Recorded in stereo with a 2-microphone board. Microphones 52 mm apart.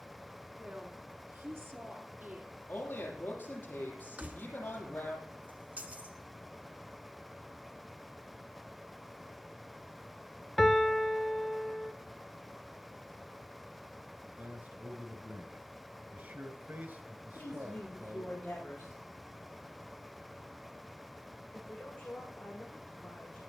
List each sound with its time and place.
0.6 s a woman speaking: 35° right (ahead or behind), 1.7 m; by 2.5 s 60° right (ahead or behind), 3 m
2.7 s a woman speaking: 35° left (ahead or behind), 5 m
4.2 s keys jangling: 35° right (ahead or behind), 1.2 m
10.6 s a piano: 5° left (ahead or behind), 0.6 m
14.2 s a man speaking: 40° right (ahead or behind), 1.8 m
17.3 s a woman speaking: 15° left (ahead or behind), 7.5 m
21.5 s a woman speaking: 20° left (ahead or behind), 8 m